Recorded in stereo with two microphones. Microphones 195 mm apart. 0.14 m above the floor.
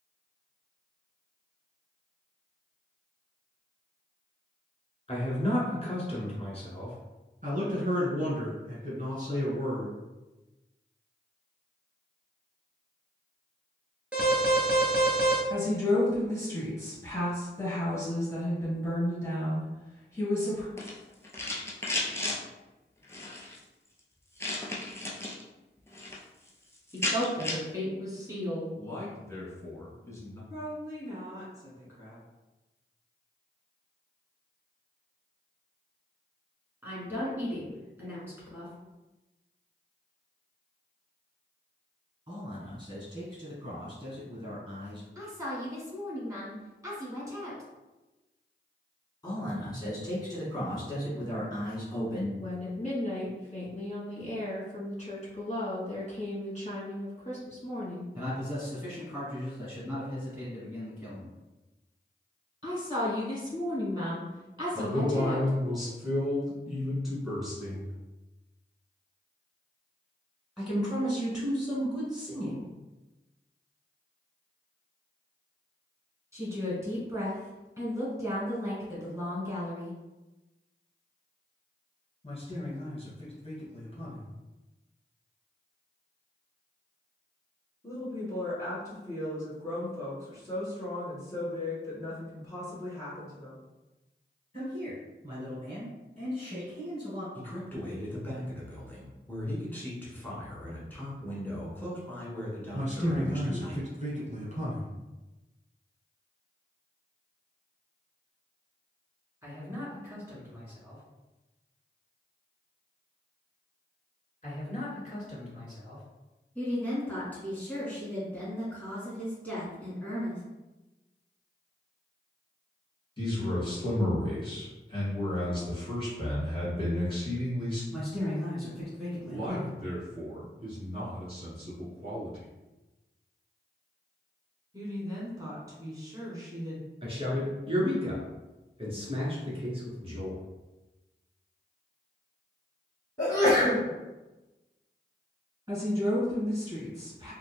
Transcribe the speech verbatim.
I have not accustomed myself. I looked at her in wonder and could not say a word. As he drove through the streets, past the houses that had been burned down, he was surprised. He felt that her fate was sealed. Light, therefore, is not. Probably not, said the crab. I'm done eating, announced Fluff. All Anna says takes to the cross does it with our eyes. I saw you this morning, Mum, as you went out. All Anna says takes to the cross does it with our eyes open. When at midnight, faintly on the air from the church below, there came the chiming of Christmas morning. And I possess sufficient cartridges, I should not have hesitated to begin the killing. I saw you this morning, Mum, as you went out. The line was filled even to bursting. I can promise you two some good singing. She drew a deep breath and looked down the length of the long gallery. My staring eyes are fixed vacantly upon him. Little people are apt to feel as if grown folks are so strong and so big that nothing can possibly happen to them. Come here, my little man, and shake hands along. He crept away to the back of the building, where he could see to fire at a top window close by where the doctor. My staring eyes are fixed vacantly upon him. I have not accustomed myself. I have not accustomed myself. Beauty then thought to be sure she had been the cause of his death in earnest. These were a slimmer race, and whereas the first men had been exceedingly. My staring eyes are fixed vacantly upon him. Light, therefore, is not a sensible quality. Beauty then thought to be sure she had. I shouted, "Eureka!" and smashed the case with joy. As he drove through the streets,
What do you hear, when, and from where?
5.1 s a man speaking: 30° left (ahead or behind), 1.4 m
7.4 s a man speaking: 40° right (ahead or behind), 1.9 m
14.1 s an alarm: 5° right (ahead or behind), 1.2 m
15.5 s a woman speaking: 15° left (ahead or behind), 1.7 m
20.8 s a rattle: 15° left (ahead or behind), 0.7 m
26.9 s a woman speaking: 15° right (ahead or behind), 1.1 m
28.8 s a man speaking: 15° left (ahead or behind), 1.1 m
30.5 s a woman speaking: 15° right (ahead or behind), 1.5 m
36.8 s a woman speaking: 10° right (ahead or behind), 1.5 m
42.3 s a man speaking: 25° right (ahead or behind), 1.5 m
45.1 s a woman speaking: 15° right (ahead or behind), 1.2 m
49.2 s a man speaking: 20° left (ahead or behind), 1.5 m
52.4 s a woman speaking: 35° left (ahead or behind), 1.4 m
58.1 s a man speaking: centre (ahead or behind), 1.3 m
62.6 s a woman speaking: 20° right (ahead or behind), 1.4 m
64.8 s a man speaking: centre (ahead or behind), 1.4 m
70.6 s a woman speaking: 5° right (ahead or behind), 1.2 m
76.3 s a woman speaking: 15° right (ahead or behind), 1.3 m
82.2 s a man speaking: 30° left (ahead or behind), 1.6 m
87.8 s a woman speaking: 15° left (ahead or behind), 1.4 m
94.5 s a man speaking: 30° right (ahead or behind), 1.5 m
97.3 s a man speaking: 10° left (ahead or behind), 1.2 m
102.7 s a man speaking: 40° right (ahead or behind), 1.3 m
109.4 s a man speaking: 10° right (ahead or behind), 1.6 m
114.4 s a man speaking: 40° left (ahead or behind), 2.0 m
116.5 s a woman speaking: 5° left (ahead or behind), 1.6 m
123.2 s a man speaking: 25° left (ahead or behind), 1.9 m
127.9 s a man speaking: centre (ahead or behind), 1.2 m
129.2 s a man speaking: 30° right (ahead or behind), 1.3 m
134.7 s a woman speaking: 20° right (ahead or behind), 1.0 m
137.0 s a man speaking: 30° right (ahead or behind), 1.5 m
143.2 s a sneeze: 20° left (ahead or behind), 1.4 m
145.7 s a woman speaking: 15° right (ahead or behind), 1.7 m